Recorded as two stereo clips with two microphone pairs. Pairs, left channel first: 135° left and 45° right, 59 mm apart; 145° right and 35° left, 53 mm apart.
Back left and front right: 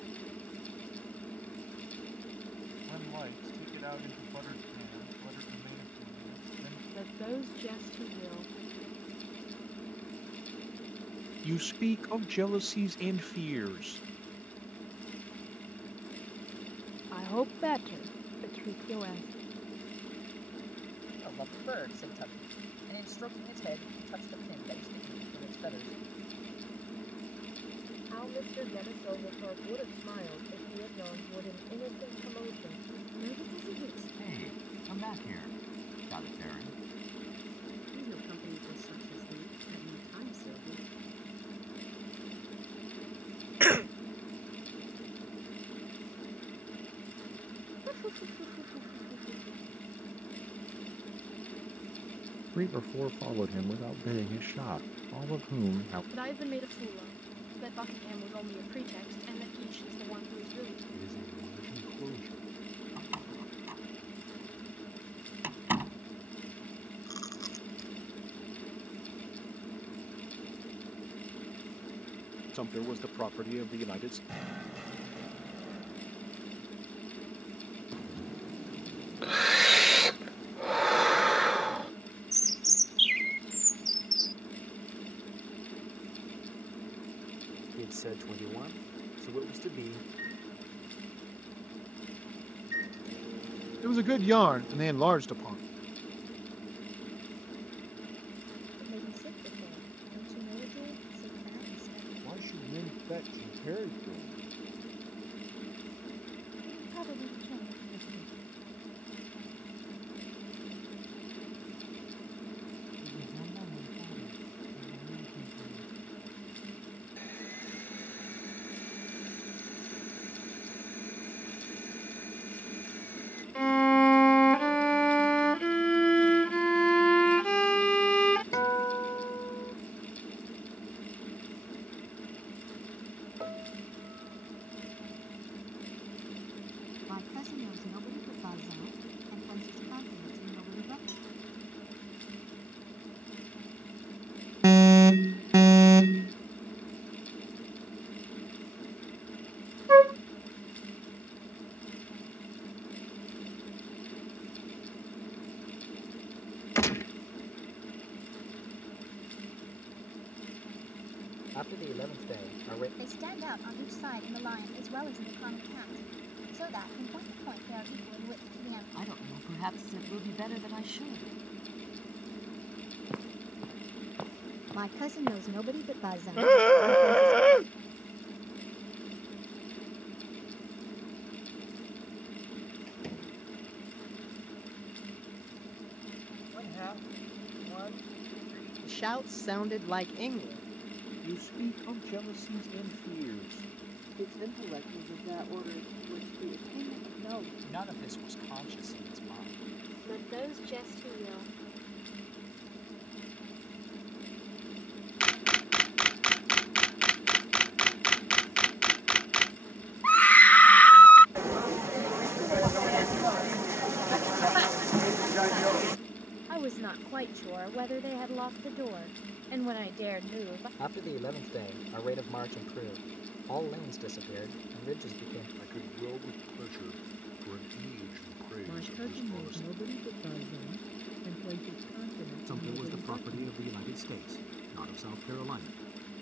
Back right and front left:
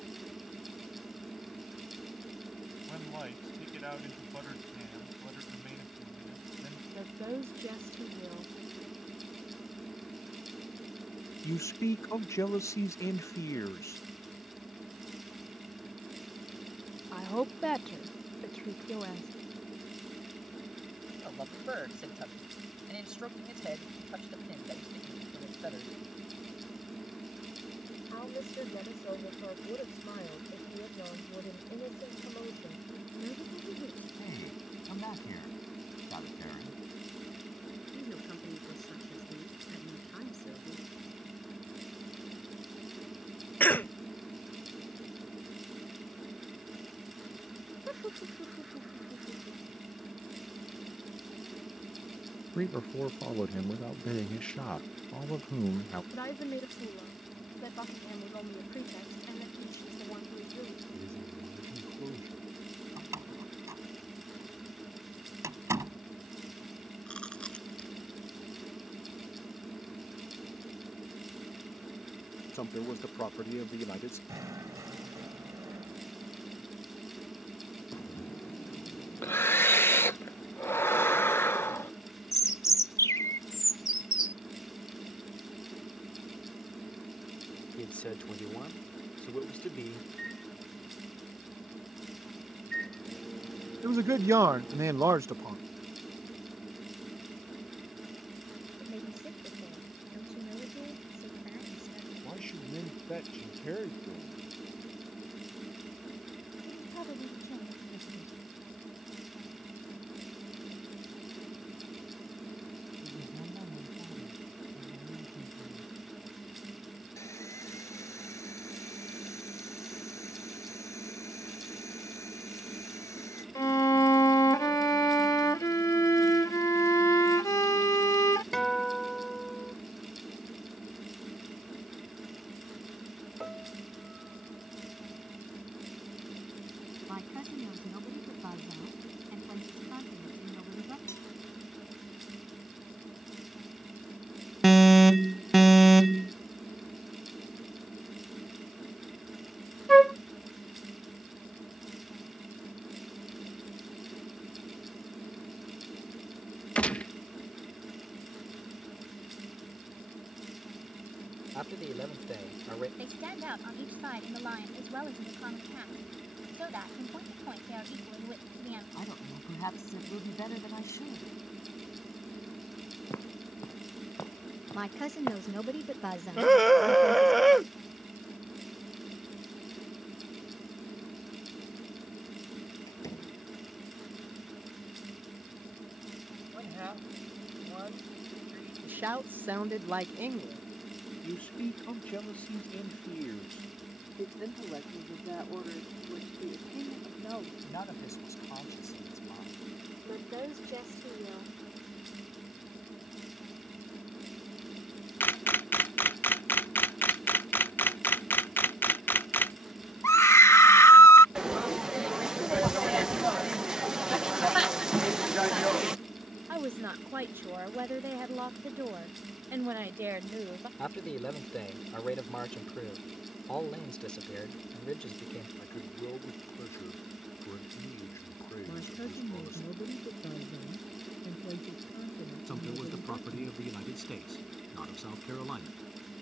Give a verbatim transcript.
When light, take it out into buttered pans, let it remain a few minutes, then... Let those jest who will. You speak of jealousies and fears. I hope better, Petruchio answered. A lovely bird, said Tuppy, and in stroking its head, he touched the pin that was sticking from its feathers. How Mister Denisovithorpe would have smiled if he had known what an innocent commotion, nervous as he was. Hey, come back here, shouted Theron. He's no company for such as thee, at no time, Sylvie. Three or four followed him without betting his shot, all of whom... That I have been made a fool of, that Buckingham was only a pretext, and that Guiche is the one who is really... It is a large enclosure. Sumter was the property of the United States. He had said twenty-one, so it was to be. It was a good yarn, and they enlarged upon it. It made me sick before. Don't you know it did? So fat and stuffy. Why should men fetch and carry for him? It was probably the change, wasn't it? It was done by my father, a loyal gentleman. My cousin knows nobody but Bazin, and places confidence in nobody but him. After the eleventh day, a ra- They stand out on each side in the line as well as in the common cat, so that from point to point they are equal in width to the animal. I don't know, perhaps it will be better that I should. My cousin knows nobody but Bazin. One half, one, three. The shouts sounded like English. You speak of jealousies and fears. Its intellect was of that order to which the attainment of knowledge... None of this was conscious in its mind. Let those jest who will. I was not quite sure whether they had locked the door, and when I dared move... After the eleventh day, our rate of march improved. All lanes disappeared, and ridges became... I could dwell with pleasure for an age in praise My of this cousin knows nobody but Bazin, and places confidence Sumter was the property of the United States, not of South Carolina.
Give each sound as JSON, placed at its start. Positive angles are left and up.
{"t": 2.9, "sound": "a man speaking", "azimuth_deg": -50}
{"t": 6.9, "sound": "a woman speaking", "azimuth_deg": 70}
{"t": 11.4, "sound": "a man speaking", "azimuth_deg": -130}
{"t": 17.1, "sound": "a woman speaking", "azimuth_deg": 145}
{"t": 21.2, "sound": "a man speaking", "azimuth_deg": 110}
{"t": 28.1, "sound": "a woman speaking", "azimuth_deg": -165}
{"t": 32.9, "sound": "a woman speaking", "azimuth_deg": -85}
{"t": 34.2, "sound": "a man speaking", "azimuth_deg": -160}
{"t": 37.9, "sound": "a woman speaking", "azimuth_deg": -60}
{"t": 43.6, "sound": "a cough", "azimuth_deg": -95}
{"t": 47.9, "sound": "laughter", "azimuth_deg": -50}
{"t": 52.5, "sound": "a man speaking", "azimuth_deg": -80}
{"t": 56.1, "sound": "a woman speaking", "azimuth_deg": -125}
{"t": 60.9, "sound": "a man speaking", "azimuth_deg": 55}
{"t": 63.0, "sound": "a door slam", "azimuth_deg": 10}
{"t": 67.1, "sound": "chewing", "azimuth_deg": 145}
{"t": 72.5, "sound": "a man speaking", "azimuth_deg": -155}
{"t": 74.3, "sound": "knocking", "azimuth_deg": 35}
{"t": 77.9, "sound": "breathing", "azimuth_deg": -130}
{"t": 82.3, "sound": "a bird", "azimuth_deg": -140}
{"t": 87.8, "sound": "a man speaking", "azimuth_deg": -80}
{"t": 90.1, "sound": "a microwave", "azimuth_deg": -65}
{"t": 93.8, "sound": "a man speaking", "azimuth_deg": 55}
{"t": 98.8, "sound": "a woman speaking", "azimuth_deg": -45}
{"t": 102.2, "sound": "a man speaking", "azimuth_deg": -65}
{"t": 106.7, "sound": "a woman speaking", "azimuth_deg": -165}
{"t": 113.0, "sound": "a woman speaking", "azimuth_deg": 0}
{"t": 117.2, "sound": "sawing", "azimuth_deg": -170}
{"t": 123.5, "sound": "a violin", "azimuth_deg": -150}
{"t": 128.5, "sound": "a guitar", "azimuth_deg": 130}
{"t": 133.4, "sound": "a piano", "azimuth_deg": -45}
{"t": 137.1, "sound": "a woman speaking", "azimuth_deg": -25}
{"t": 141.1, "sound": "a cowbell", "azimuth_deg": -175}
{"t": 144.6, "sound": "an alarm", "azimuth_deg": -55}
{"t": 149.9, "sound": "a flute", "azimuth_deg": -60}
{"t": 156.8, "sound": "a gunshot", "azimuth_deg": 155}
{"t": 161.5, "sound": "a man speaking", "azimuth_deg": 105}
{"t": 163.0, "sound": "a woman speaking", "azimuth_deg": -25}
{"t": 168.9, "sound": "a woman speaking", "azimuth_deg": -120}
{"t": 173.1, "sound": "footsteps", "azimuth_deg": -110}
{"t": 174.7, "sound": "a woman speaking", "azimuth_deg": -60}
{"t": 176.4, "sound": "a scream", "azimuth_deg": 125}
{"t": 182.9, "sound": "a door slam", "azimuth_deg": -150}
{"t": 186.5, "sound": "a man speaking", "azimuth_deg": 90}
{"t": 188.8, "sound": "a woman speaking", "azimuth_deg": 60}
{"t": 191.2, "sound": "a man speaking", "azimuth_deg": 155}
{"t": 194.2, "sound": "a woman speaking", "azimuth_deg": -45}
{"t": 197.6, "sound": "a man speaking", "azimuth_deg": -140}
{"t": 200.1, "sound": "a woman speaking", "azimuth_deg": 30}
{"t": 205.2, "sound": "a camera shutter", "azimuth_deg": -165}
{"t": 210.0, "sound": "a scream", "azimuth_deg": -165}
{"t": 211.3, "sound": "frying", "azimuth_deg": -40}
{"t": 216.5, "sound": "a woman speaking", "azimuth_deg": -10}
{"t": 220.8, "sound": "a man speaking", "azimuth_deg": 140}
{"t": 225.6, "sound": "a man speaking", "azimuth_deg": -120}
{"t": 228.7, "sound": "a woman speaking", "azimuth_deg": -155}
{"t": 232.5, "sound": "a man speaking", "azimuth_deg": -60}